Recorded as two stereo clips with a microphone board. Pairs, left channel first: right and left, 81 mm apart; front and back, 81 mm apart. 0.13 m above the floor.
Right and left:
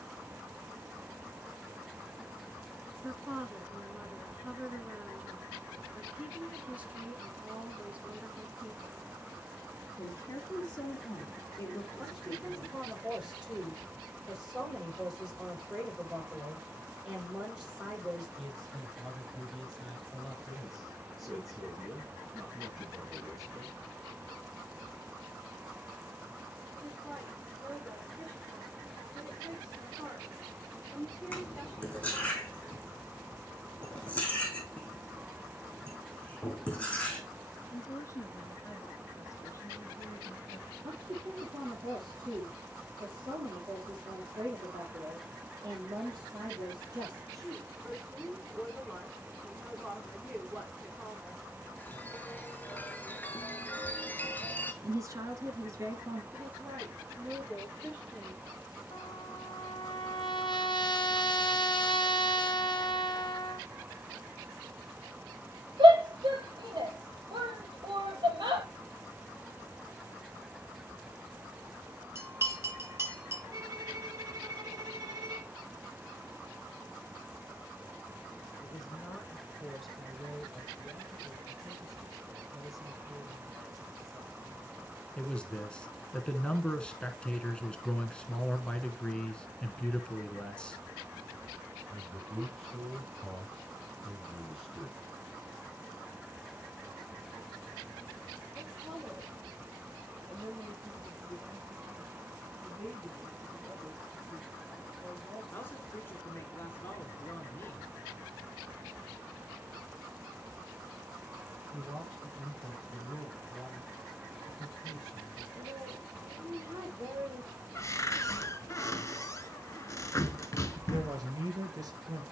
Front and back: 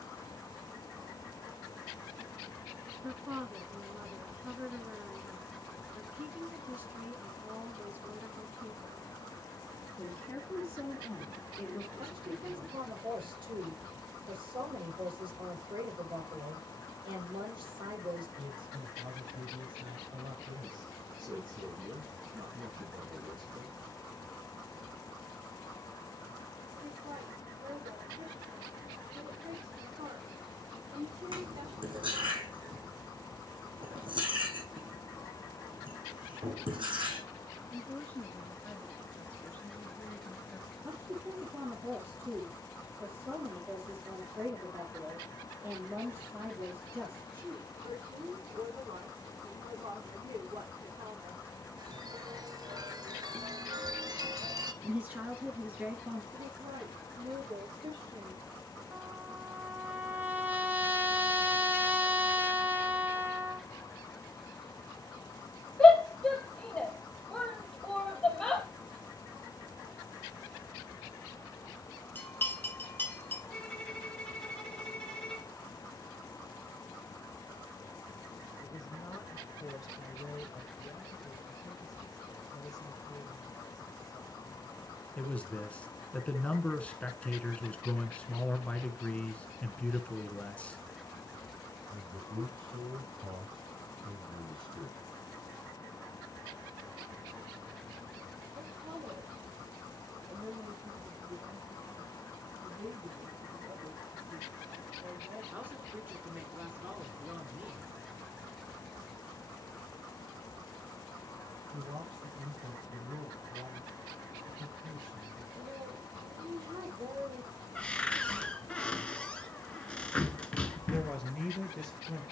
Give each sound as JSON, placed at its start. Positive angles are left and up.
{"t": 3.0, "sound": "a woman speaking", "azimuth_deg": 140, "distance_m": 1.3}
{"t": 10.0, "sound": "a woman speaking", "azimuth_deg": -45, "distance_m": 2.0}
{"t": 12.0, "sound": "a woman speaking", "azimuth_deg": 175, "distance_m": 5.5}
{"t": 18.4, "sound": "a man speaking", "azimuth_deg": 180, "distance_m": 5.5}
{"t": 20.5, "sound": "a man speaking", "azimuth_deg": 175, "distance_m": 8.5}
{"t": 26.7, "sound": "a woman speaking", "azimuth_deg": 170, "distance_m": 7.0}
{"t": 31.3, "sound": "cutlery clinking", "azimuth_deg": -165, "distance_m": 3.5}
{"t": 37.7, "sound": "a woman speaking", "azimuth_deg": -60, "distance_m": 1.5}
{"t": 40.8, "sound": "a woman speaking", "azimuth_deg": 125, "distance_m": 3.0}
{"t": 47.3, "sound": "a woman speaking", "azimuth_deg": 175, "distance_m": 7.5}
{"t": 51.8, "sound": "a chime", "azimuth_deg": -155, "distance_m": 0.8}
{"t": 54.8, "sound": "a woman speaking", "azimuth_deg": 120, "distance_m": 1.6}
{"t": 56.3, "sound": "a woman speaking", "azimuth_deg": 160, "distance_m": 7.5}
{"t": 58.9, "sound": "a trumpet", "azimuth_deg": -110, "distance_m": 0.9}
{"t": 65.8, "sound": "a shout", "azimuth_deg": 75, "distance_m": 2.5}
{"t": 72.2, "sound": "a bell", "azimuth_deg": 50, "distance_m": 1.3}
{"t": 73.5, "sound": "a violin", "azimuth_deg": 75, "distance_m": 2.5}
{"t": 78.6, "sound": "a woman speaking", "azimuth_deg": 0, "distance_m": 1.9}
{"t": 85.2, "sound": "a man speaking", "azimuth_deg": -40, "distance_m": 1.2}
{"t": 91.9, "sound": "a man speaking", "azimuth_deg": 175, "distance_m": 4.5}
{"t": 98.5, "sound": "a woman speaking", "azimuth_deg": 170, "distance_m": 3.5}
{"t": 105.5, "sound": "a man speaking", "azimuth_deg": -130, "distance_m": 2.0}
{"t": 111.7, "sound": "a man speaking", "azimuth_deg": 170, "distance_m": 7.0}
{"t": 115.6, "sound": "a woman speaking", "azimuth_deg": 145, "distance_m": 3.5}
{"t": 117.8, "sound": "a cupboard door", "azimuth_deg": -70, "distance_m": 0.7}
{"t": 120.9, "sound": "a man speaking", "azimuth_deg": 80, "distance_m": 2.5}